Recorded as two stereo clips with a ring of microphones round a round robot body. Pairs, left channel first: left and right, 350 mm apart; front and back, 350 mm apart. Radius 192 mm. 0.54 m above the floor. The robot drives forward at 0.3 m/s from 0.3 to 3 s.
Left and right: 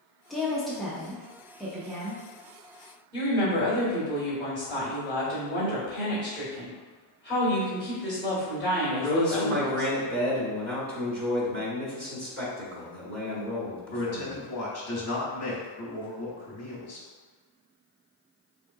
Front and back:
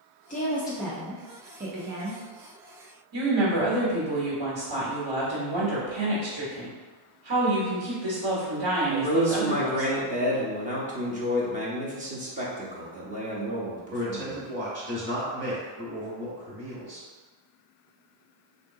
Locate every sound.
0.3 s a woman speaking: straight ahead, 0.6 m; by 2.2 s straight behind, 0.7 m
3.1 s a woman speaking: 170° right, 1.8 m
8.9 s a man speaking: 130° right, 0.8 m
13.9 s a man speaking: 130° left, 1.0 m